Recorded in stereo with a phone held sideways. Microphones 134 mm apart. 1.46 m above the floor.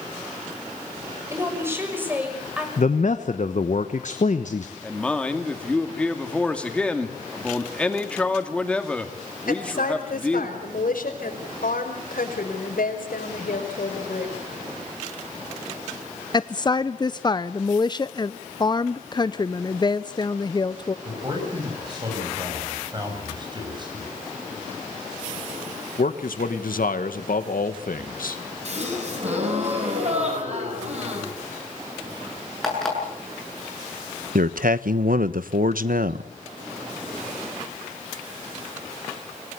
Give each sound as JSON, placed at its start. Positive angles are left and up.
{"t": 1.3, "sound": "a woman speaking", "side_deg": -20, "distance_m": 6.0}
{"t": 2.8, "sound": "a man speaking", "side_deg": 60, "distance_m": 1.2}
{"t": 4.8, "sound": "a man speaking", "side_deg": 5, "distance_m": 2.5}
{"t": 9.5, "sound": "a woman speaking", "side_deg": 85, "distance_m": 5.0}
{"t": 16.3, "sound": "a woman speaking", "side_deg": 30, "distance_m": 0.7}
{"t": 21.1, "sound": "a man speaking", "side_deg": -30, "distance_m": 9.5}
{"t": 26.0, "sound": "a man speaking", "side_deg": 80, "distance_m": 2.0}
{"t": 28.6, "sound": "a gasp", "side_deg": -50, "distance_m": 7.0}
{"t": 32.6, "sound": "an alarm clock", "side_deg": 5, "distance_m": 8.0}
{"t": 34.4, "sound": "a man speaking", "side_deg": -80, "distance_m": 1.1}